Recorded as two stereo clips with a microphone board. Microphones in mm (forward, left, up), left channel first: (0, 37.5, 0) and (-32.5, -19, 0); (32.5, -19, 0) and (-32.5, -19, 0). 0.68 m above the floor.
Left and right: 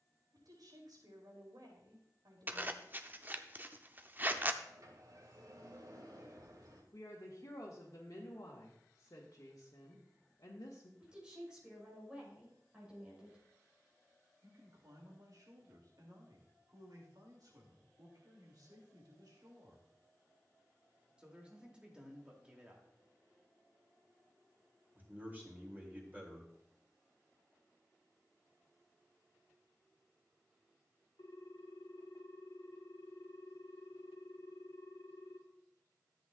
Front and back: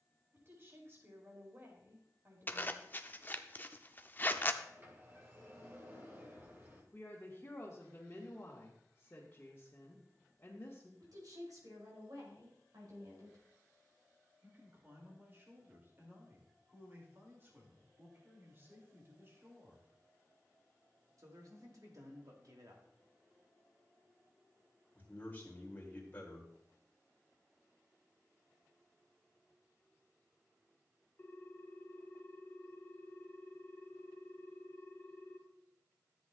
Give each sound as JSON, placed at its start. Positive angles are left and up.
{"t": 0.3, "sound": "a woman speaking", "azimuth_deg": -130, "distance_m": 5.0}
{"t": 2.5, "sound": "a zipper", "azimuth_deg": -60, "distance_m": 0.6}
{"t": 4.6, "sound": "a sliding door", "azimuth_deg": -125, "distance_m": 2.5}
{"t": 6.9, "sound": "a woman speaking", "azimuth_deg": 55, "distance_m": 1.6}
{"t": 11.0, "sound": "a woman speaking", "azimuth_deg": 165, "distance_m": 5.5}
{"t": 14.4, "sound": "a man speaking", "azimuth_deg": -130, "distance_m": 2.5}
{"t": 21.2, "sound": "a man speaking", "azimuth_deg": 165, "distance_m": 2.5}
{"t": 24.9, "sound": "a man speaking", "azimuth_deg": -60, "distance_m": 2.5}
{"t": 31.2, "sound": "a ringtone", "azimuth_deg": 55, "distance_m": 1.2}